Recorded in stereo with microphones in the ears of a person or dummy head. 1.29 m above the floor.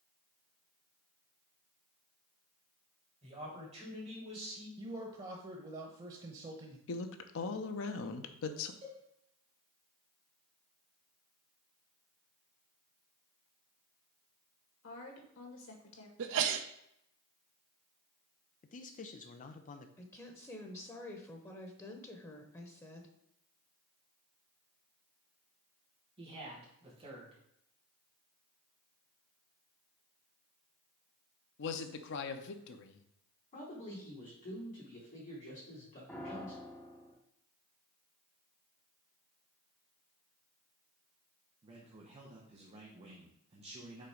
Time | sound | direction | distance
3.2 | a man speaking | 40° right (ahead or behind) | 3.5 m
4.8 | a man speaking | 25° right (ahead or behind) | 0.9 m
6.9 | a woman speaking | 75° left (ahead or behind) | 0.8 m
8.8 | a cowbell | 40° right (ahead or behind) | 3.5 m
14.8 | a woman speaking | 75° left (ahead or behind) | 2 m
16.2 | a sneeze | 75° right (ahead or behind) | 0.6 m
18.6 | a man speaking | 40° left (ahead or behind) | 0.7 m
20.0 | a woman speaking | 20° left (ahead or behind) | 0.9 m
26.2 | a man speaking | 35° right (ahead or behind) | 2.5 m
31.6 | a man speaking | 65° left (ahead or behind) | 0.8 m
33.5 | a man speaking | 40° left (ahead or behind) | 3.5 m
36.1 | a piano | 5° left (ahead or behind) | 1.5 m
41.6 | a man speaking | 35° right (ahead or behind) | 1.0 m